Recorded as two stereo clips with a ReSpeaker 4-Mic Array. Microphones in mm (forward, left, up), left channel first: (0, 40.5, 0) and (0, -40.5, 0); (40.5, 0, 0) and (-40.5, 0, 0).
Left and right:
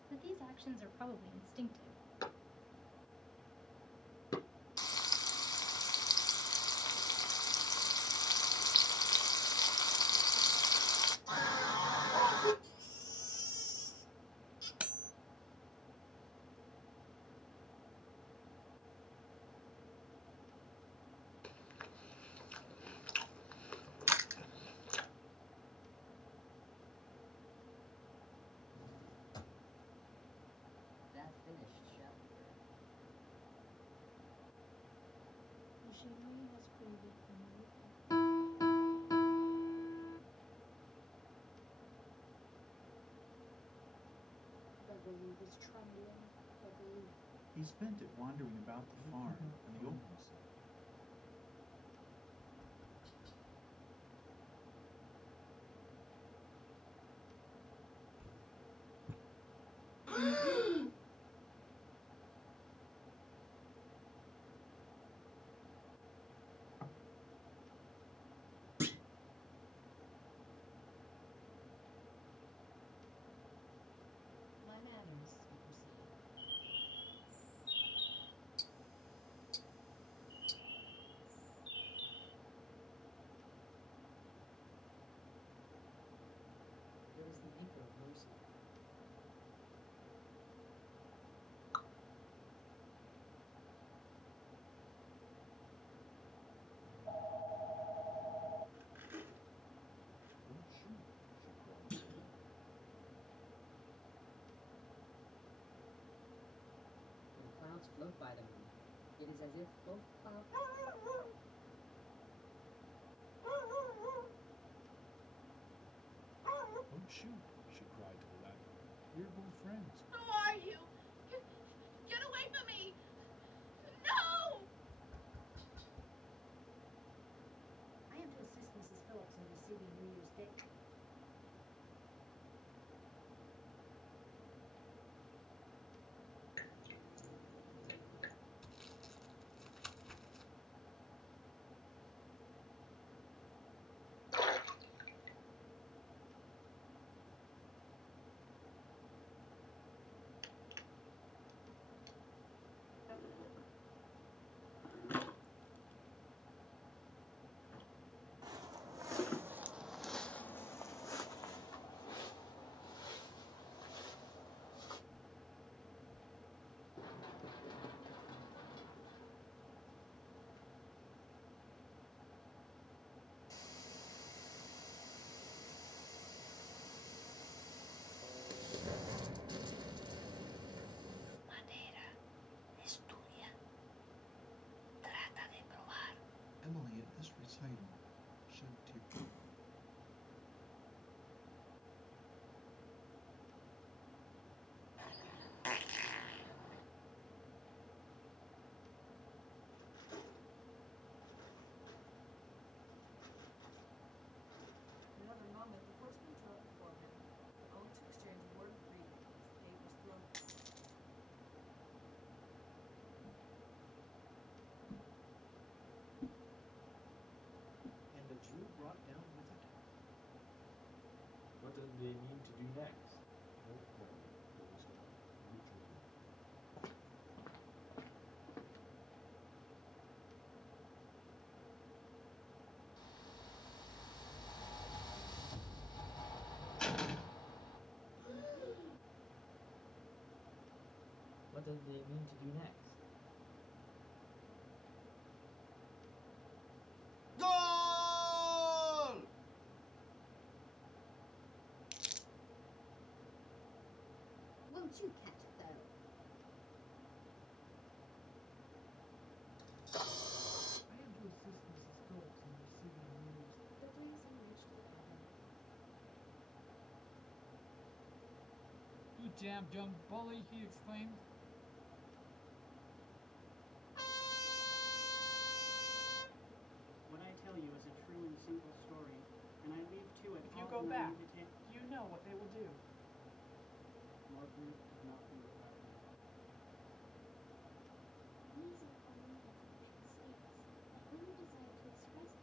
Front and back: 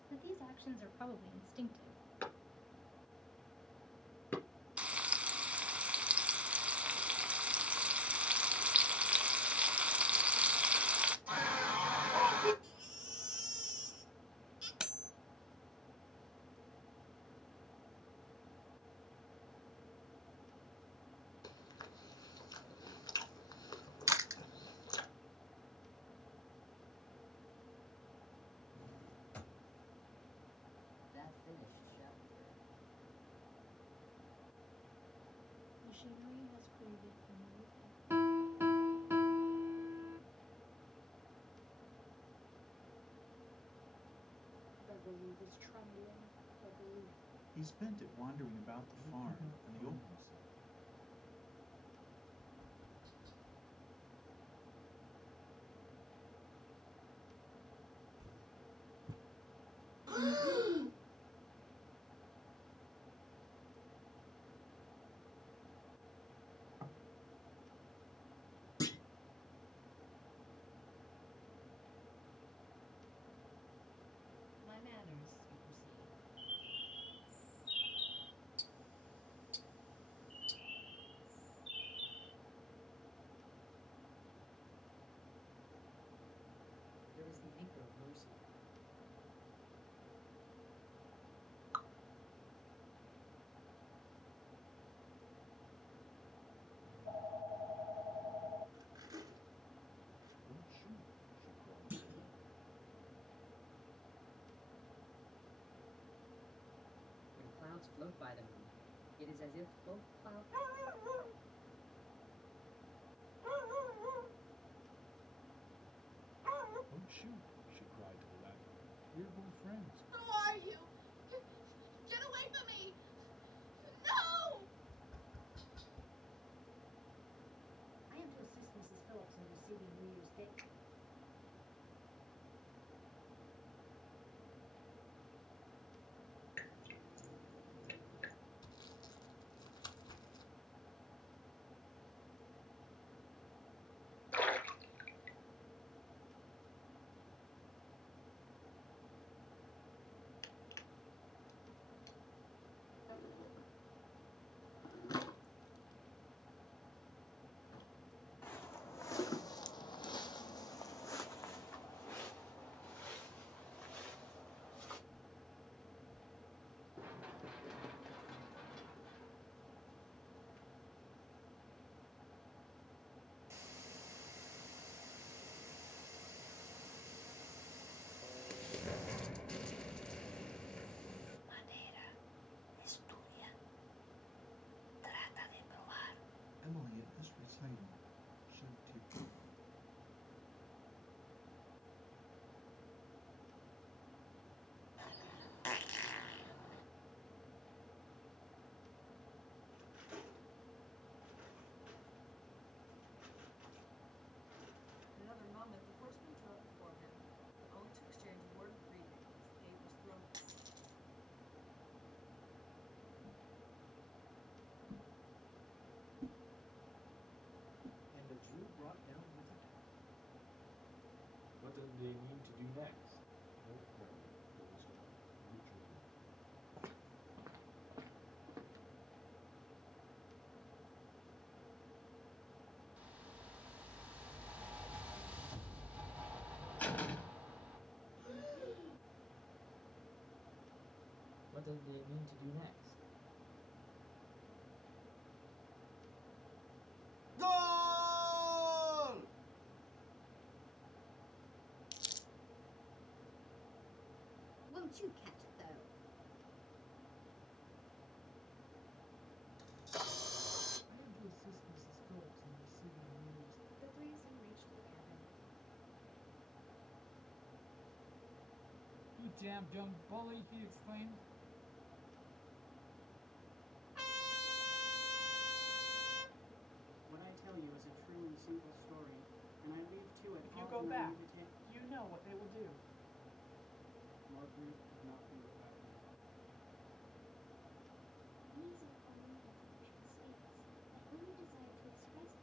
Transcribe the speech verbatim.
but these actions are probably instinctive. Machinery has created a new Beverly was trembling. Beverly. He spent it wandering about the farm and the open stuff. My manners, you perceive. There is the anchor of mercy. Don't shoot, she cries away. When clouds float by the moon, it is as if both clouds... Don't shoot, she cried to the ladder. We are both friends. Who are you? Get, get away from me! No! I am to assist Missus Phillips in receiving New Year's Day. Emily, at this recital, shed tears. Another moment the horseman drew up before him, but only to exchange a word of greeting as the gate was thrown. And the Jew brought down with it. What do they mean to do next? No prayer, closed off, no journal. What do they mean to do next? Goal! Won't you catch it, though? I am to assist Missus Phillips in receiving New Year's. The three soon reached the cabin. You damned young bully, he exclaimed. What I tell you is a true and simple story, and I leave to it. If you go back, you know what they will do. Margaret could not be without me. These are only his natural states, but when you desire to express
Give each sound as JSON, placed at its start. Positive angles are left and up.
{"t": 0.1, "sound": "a woman speaking", "azimuth_deg": -20, "distance_m": 1.6}
{"t": 2.2, "sound": "a clap", "azimuth_deg": 65, "distance_m": 3.0}
{"t": 4.8, "sound": "frying", "azimuth_deg": 110, "distance_m": 0.6}
{"t": 11.3, "sound": "a scream", "azimuth_deg": 110, "distance_m": 4.5}
{"t": 12.6, "sound": "a baby crying", "azimuth_deg": 105, "distance_m": 2.0}
{"t": 14.8, "sound": "cutlery clinking", "azimuth_deg": -120, "distance_m": 0.6}
{"t": 21.4, "sound": "chewing", "azimuth_deg": 20, "distance_m": 1.1}
{"t": 24.1, "sound": "chewing", "azimuth_deg": -140, "distance_m": 0.6}
{"t": 28.8, "sound": "a drawer", "azimuth_deg": 75, "distance_m": 3.0}
{"t": 31.1, "sound": "a man speaking", "azimuth_deg": -25, "distance_m": 1.8}
{"t": 35.8, "sound": "a woman speaking", "azimuth_deg": 110, "distance_m": 3.5}
{"t": 38.1, "sound": "a piano", "azimuth_deg": 125, "distance_m": 0.8}
{"t": 44.8, "sound": "a woman speaking", "azimuth_deg": 115, "distance_m": 3.0}
{"t": 47.5, "sound": "a man speaking", "azimuth_deg": -65, "distance_m": 1.2}
{"t": 49.0, "sound": "a man speaking", "azimuth_deg": 125, "distance_m": 3.0}
{"t": 52.3, "sound": "tapping", "azimuth_deg": -175, "distance_m": 1.5}
{"t": 58.2, "sound": "a whoosh", "azimuth_deg": -150, "distance_m": 0.5}
{"t": 60.1, "sound": "breathing", "azimuth_deg": 160, "distance_m": 0.6}
{"t": 66.8, "sound": "knocking", "azimuth_deg": 150, "distance_m": 0.9}
{"t": 68.8, "sound": "a clunk", "azimuth_deg": -35, "distance_m": 0.7}
{"t": 74.6, "sound": "a woman speaking", "azimuth_deg": 75, "distance_m": 4.5}
{"t": 76.4, "sound": "a bird", "azimuth_deg": 105, "distance_m": 3.0}
{"t": 78.6, "sound": "ticking", "azimuth_deg": 115, "distance_m": 2.5}
{"t": 80.3, "sound": "a bird", "azimuth_deg": 90, "distance_m": 3.5}
{"t": 87.2, "sound": "a man speaking", "azimuth_deg": 95, "distance_m": 4.5}
{"t": 91.7, "sound": "dripping", "azimuth_deg": 120, "distance_m": 0.7}
{"t": 96.8, "sound": "a phone ringing", "azimuth_deg": -135, "distance_m": 1.7}
{"t": 98.7, "sound": "cutlery clinking", "azimuth_deg": -150, "distance_m": 2.0}
{"t": 100.5, "sound": "a man speaking", "azimuth_deg": 70, "distance_m": 2.5}
{"t": 101.9, "sound": "a clunk", "azimuth_deg": 145, "distance_m": 1.8}
{"t": 107.4, "sound": "a man speaking", "azimuth_deg": 85, "distance_m": 3.0}
{"t": 110.5, "sound": "a dog barking", "azimuth_deg": 110, "distance_m": 4.0}
{"t": 116.9, "sound": "a man speaking", "azimuth_deg": 180, "distance_m": 1.1}
{"t": 120.1, "sound": "a shout", "azimuth_deg": -155, "distance_m": 2.5}
{"t": 124.8, "sound": "tapping", "azimuth_deg": -80, "distance_m": 1.8}
{"t": 128.1, "sound": "a woman speaking", "azimuth_deg": -120, "distance_m": 1.7}
{"t": 130.6, "sound": "a finger snap", "azimuth_deg": 85, "distance_m": 3.0}
{"t": 136.6, "sound": "dripping", "azimuth_deg": 60, "distance_m": 2.5}
{"t": 138.6, "sound": "sawing", "azimuth_deg": 5, "distance_m": 0.9}
{"t": 144.3, "sound": "a splash", "azimuth_deg": 70, "distance_m": 1.1}
{"t": 150.4, "sound": "crushing", "azimuth_deg": -45, "distance_m": 0.8}
{"t": 153.1, "sound": "a drawer", "azimuth_deg": 30, "distance_m": 0.7}
{"t": 158.4, "sound": "footsteps", "azimuth_deg": -60, "distance_m": 1.2}
{"t": 165.1, "sound": "a whoosh", "azimuth_deg": 90, "distance_m": 2.5}
{"t": 167.0, "sound": "running footsteps", "azimuth_deg": 120, "distance_m": 1.4}
{"t": 173.5, "sound": "a hiss", "azimuth_deg": 125, "distance_m": 3.0}
{"t": 178.2, "sound": "an explosion", "azimuth_deg": -75, "distance_m": 1.1}
{"t": 181.5, "sound": "whispering", "azimuth_deg": -25, "distance_m": 1.5}
{"t": 186.6, "sound": "a man speaking", "azimuth_deg": 180, "distance_m": 1.7}
{"t": 189.1, "sound": "a camera shutter", "azimuth_deg": 40, "distance_m": 0.6}
{"t": 195.0, "sound": "a bird", "azimuth_deg": 45, "distance_m": 2.0}
{"t": 199.7, "sound": "cutlery clinking", "azimuth_deg": 105, "distance_m": 3.5}
{"t": 205.2, "sound": "a woman speaking", "azimuth_deg": -80, "distance_m": 1.4}
{"t": 210.3, "sound": "a dropped coin", "azimuth_deg": 170, "distance_m": 1.5}
{"t": 213.2, "sound": "a whoosh", "azimuth_deg": 150, "distance_m": 1.8}
{"t": 218.1, "sound": "a man speaking", "azimuth_deg": -5, "distance_m": 1.2}
{"t": 221.6, "sound": "a man speaking", "azimuth_deg": 125, "distance_m": 2.5}
{"t": 223.6, "sound": "a man speaking", "azimuth_deg": 70, "distance_m": 3.0}
{"t": 226.8, "sound": "footsteps", "azimuth_deg": 125, "distance_m": 0.9}
{"t": 233.0, "sound": "a whoosh", "azimuth_deg": 110, "distance_m": 4.5}
{"t": 236.8, "sound": "a door slam", "azimuth_deg": 25, "distance_m": 1.2}
{"t": 238.2, "sound": "breathing", "azimuth_deg": 80, "distance_m": 1.7}
{"t": 241.5, "sound": "a man speaking", "azimuth_deg": 145, "distance_m": 2.5}
{"t": 247.4, "sound": "a shout", "azimuth_deg": -170, "distance_m": 1.1}
{"t": 251.9, "sound": "crumpling", "azimuth_deg": -10, "distance_m": 0.6}
{"t": 254.7, "sound": "a woman speaking", "azimuth_deg": 95, "distance_m": 3.5}
{"t": 259.6, "sound": "a camera shutter", "azimuth_deg": 90, "distance_m": 4.0}
{"t": 260.9, "sound": "a woman speaking", "azimuth_deg": 155, "distance_m": 2.5}
{"t": 263.8, "sound": "a woman speaking", "azimuth_deg": 75, "distance_m": 3.5}
{"t": 269.2, "sound": "a man speaking", "azimuth_deg": 170, "distance_m": 1.2}
{"t": 273.9, "sound": "a trumpet", "azimuth_deg": 100, "distance_m": 3.0}
{"t": 277.1, "sound": "a man speaking", "azimuth_deg": 150, "distance_m": 2.0}
{"t": 280.4, "sound": "a woman speaking", "azimuth_deg": 25, "distance_m": 1.5}
{"t": 284.3, "sound": "a man speaking", "azimuth_deg": 115, "distance_m": 3.5}
{"t": 288.5, "sound": "a woman speaking", "azimuth_deg": 120, "distance_m": 2.5}